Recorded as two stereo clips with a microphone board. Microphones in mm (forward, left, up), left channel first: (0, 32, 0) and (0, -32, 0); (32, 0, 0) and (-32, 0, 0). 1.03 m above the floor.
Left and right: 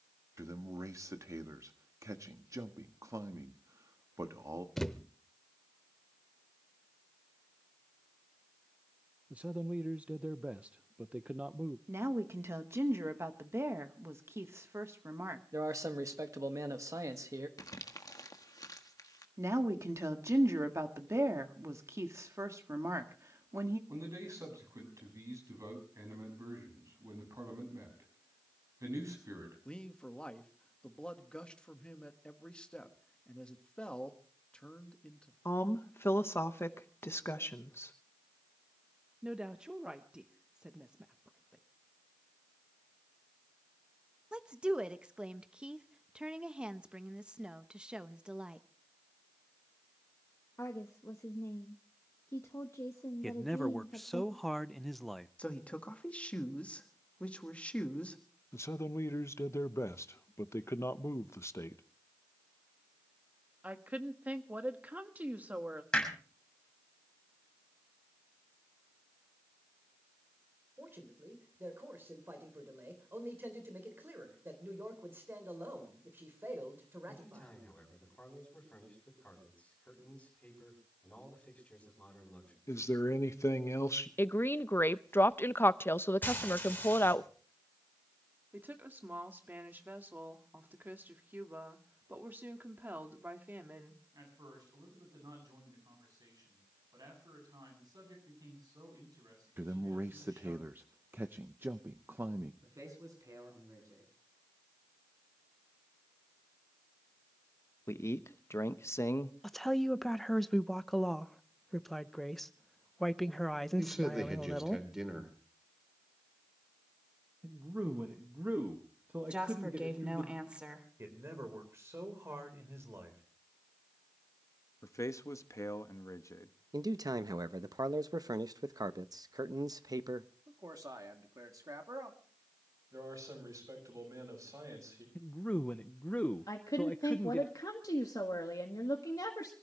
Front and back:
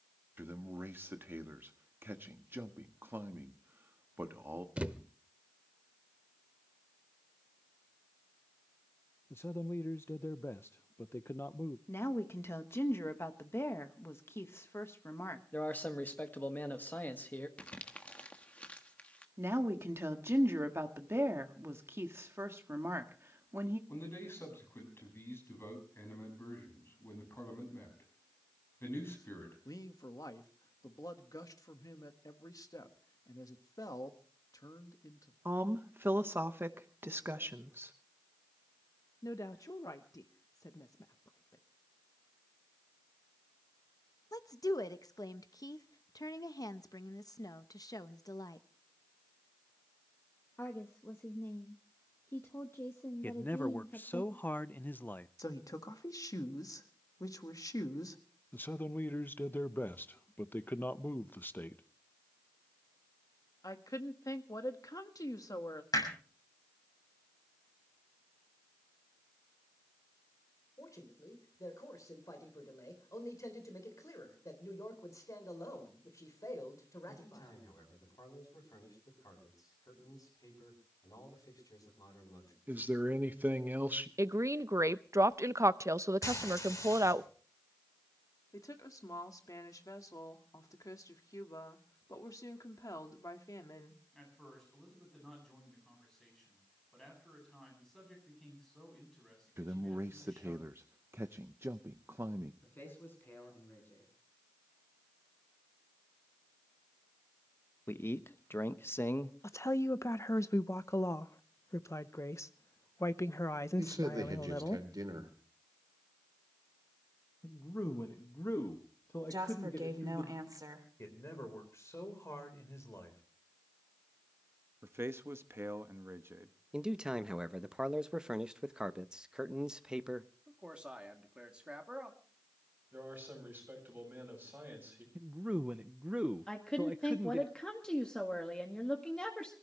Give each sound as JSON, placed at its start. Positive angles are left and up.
{"t": 0.4, "sound": "a man speaking", "azimuth_deg": -125, "distance_m": 1.4}
{"t": 4.8, "sound": "a thud", "azimuth_deg": 165, "distance_m": 0.7}
{"t": 9.3, "sound": "a man speaking", "azimuth_deg": -30, "distance_m": 0.5}
{"t": 11.9, "sound": "a woman speaking", "azimuth_deg": -45, "distance_m": 1.4}
{"t": 15.5, "sound": "a man speaking", "azimuth_deg": -60, "distance_m": 1.7}
{"t": 17.6, "sound": "crumpling", "azimuth_deg": 65, "distance_m": 1.4}
{"t": 19.4, "sound": "a woman speaking", "azimuth_deg": -130, "distance_m": 1.5}
{"t": 23.9, "sound": "a man speaking", "azimuth_deg": -55, "distance_m": 6.5}
{"t": 29.6, "sound": "a man speaking", "azimuth_deg": 15, "distance_m": 1.6}
{"t": 35.5, "sound": "a woman speaking", "azimuth_deg": 130, "distance_m": 1.1}
{"t": 39.2, "sound": "a woman speaking", "azimuth_deg": -15, "distance_m": 0.9}
{"t": 44.3, "sound": "a woman speaking", "azimuth_deg": -15, "distance_m": 0.8}
{"t": 50.6, "sound": "a woman speaking", "azimuth_deg": 45, "distance_m": 1.0}
{"t": 53.2, "sound": "a man speaking", "azimuth_deg": 5, "distance_m": 0.5}
{"t": 55.4, "sound": "a woman speaking", "azimuth_deg": 20, "distance_m": 1.6}
{"t": 58.5, "sound": "a man speaking", "azimuth_deg": 55, "distance_m": 0.8}
{"t": 63.6, "sound": "a woman speaking", "azimuth_deg": -25, "distance_m": 1.6}
{"t": 65.9, "sound": "hammering", "azimuth_deg": 15, "distance_m": 6.0}
{"t": 70.8, "sound": "a man speaking", "azimuth_deg": -35, "distance_m": 3.5}
{"t": 77.1, "sound": "a man speaking", "azimuth_deg": 20, "distance_m": 8.5}
{"t": 82.7, "sound": "a man speaking", "azimuth_deg": 120, "distance_m": 1.3}
{"t": 84.2, "sound": "a woman speaking", "azimuth_deg": 140, "distance_m": 0.6}
{"t": 86.2, "sound": "frying", "azimuth_deg": 30, "distance_m": 4.0}
{"t": 88.5, "sound": "a woman speaking", "azimuth_deg": -30, "distance_m": 1.8}
{"t": 94.1, "sound": "a man speaking", "azimuth_deg": -85, "distance_m": 8.5}
{"t": 99.6, "sound": "a man speaking", "azimuth_deg": -140, "distance_m": 0.7}
{"t": 102.6, "sound": "a man speaking", "azimuth_deg": -60, "distance_m": 8.5}
{"t": 107.9, "sound": "a man speaking", "azimuth_deg": 50, "distance_m": 0.8}
{"t": 109.4, "sound": "a woman speaking", "azimuth_deg": 5, "distance_m": 0.8}
{"t": 113.8, "sound": "a man speaking", "azimuth_deg": -175, "distance_m": 3.0}
{"t": 117.4, "sound": "a man speaking", "azimuth_deg": -35, "distance_m": 1.7}
{"t": 119.3, "sound": "a woman speaking", "azimuth_deg": -165, "distance_m": 3.0}
{"t": 121.0, "sound": "a man speaking", "azimuth_deg": -45, "distance_m": 4.0}
{"t": 124.8, "sound": "a man speaking", "azimuth_deg": 130, "distance_m": 0.9}
{"t": 126.7, "sound": "a man speaking", "azimuth_deg": -105, "distance_m": 0.7}
{"t": 130.5, "sound": "a man speaking", "azimuth_deg": -110, "distance_m": 2.5}
{"t": 132.9, "sound": "a man speaking", "azimuth_deg": -120, "distance_m": 7.5}
{"t": 135.2, "sound": "a man speaking", "azimuth_deg": 125, "distance_m": 0.6}
{"t": 136.5, "sound": "a woman speaking", "azimuth_deg": 75, "distance_m": 1.8}